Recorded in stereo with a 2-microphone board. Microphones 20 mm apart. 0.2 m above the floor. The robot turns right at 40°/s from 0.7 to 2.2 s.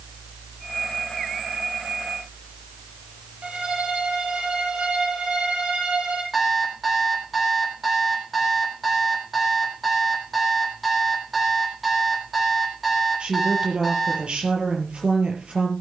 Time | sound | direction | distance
3.4 | a violin | 75° right (ahead or behind) | 6 m
6.3 | an alarm clock | 5° right (ahead or behind) | 5 m
13.2 | a woman speaking | 60° right (ahead or behind) | 5 m